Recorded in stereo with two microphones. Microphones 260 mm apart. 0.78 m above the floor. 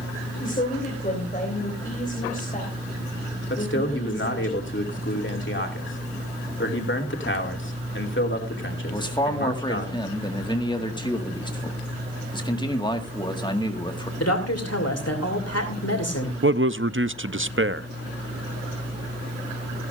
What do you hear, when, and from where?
0.4 s a woman speaking: 30° left (ahead or behind), 3.5 m
3.5 s a man speaking: 45° left (ahead or behind), 2.5 m
8.9 s a man speaking: 15° left (ahead or behind), 1.7 m
14.2 s a woman speaking: 70° left (ahead or behind), 2.5 m
16.4 s a man speaking: 50° right (ahead or behind), 0.5 m